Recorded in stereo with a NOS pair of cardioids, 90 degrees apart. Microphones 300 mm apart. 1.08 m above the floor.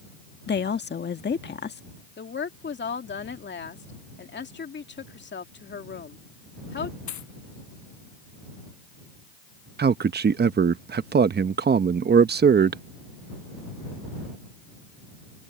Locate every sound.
0.5 s a woman speaking: 35° left
2.2 s a woman speaking: 35° left
7.1 s a dropped coin: 70° left
9.8 s a man speaking: 35° right